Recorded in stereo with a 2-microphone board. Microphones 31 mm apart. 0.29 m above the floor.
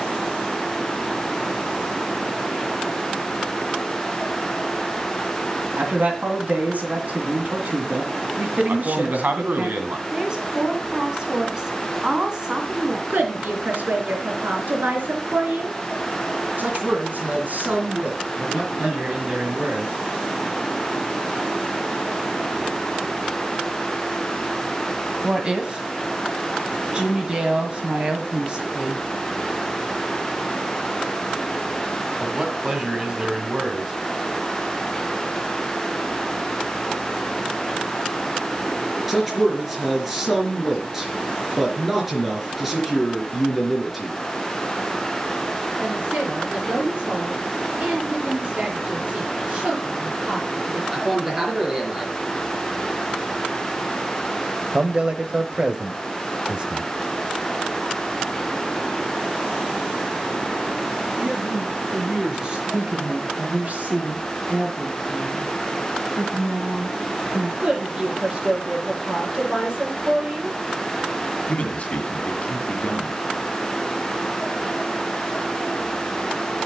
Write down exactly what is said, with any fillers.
After that followed days of activity in Tortuga, refitting the ships. There's four class works, all sophomore. Couldn't you persuade your papa to buy some for you? Such words had some wit, but not pleasure in their words. What if? Jimmy Dale smiled whimsically. But what pleasure is there in words? Such words had some weight, but not enough to secure unanimity. I formed a habit early in life. Some delegates are present. Listen. For years, stupidly, I've seen everything. But now, couldn't you persuade your papa to buy some for you? Humanly speaking, it can't be done.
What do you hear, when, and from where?
5.8 s a man speaking: 55° right (ahead or behind), 3 m
8.7 s a man speaking: 60° right (ahead or behind), 2.0 m
10.1 s a woman speaking: 25° right (ahead or behind), 3 m
13.1 s a woman speaking: 70° right (ahead or behind), 4 m
16.6 s a man speaking: 65° right (ahead or behind), 3 m
18.4 s a man speaking: 55° right (ahead or behind), 5.5 m
25.2 s a woman speaking: 30° right (ahead or behind), 1.6 m
32.2 s a man speaking: 25° right (ahead or behind), 2.5 m
39.1 s a man speaking: 5° right (ahead or behind), 4 m
45.8 s a woman speaking: 55° right (ahead or behind), 5.5 m
50.9 s a man speaking: 15° right (ahead or behind), 5 m
54.7 s a man speaking: 30° right (ahead or behind), 1.2 m
61.2 s a man speaking: 25° right (ahead or behind), 4.5 m
62.7 s a woman speaking: 40° right (ahead or behind), 5.5 m
67.6 s a woman speaking: 20° right (ahead or behind), 7 m
71.5 s a man speaking: 45° left (ahead or behind), 2.5 m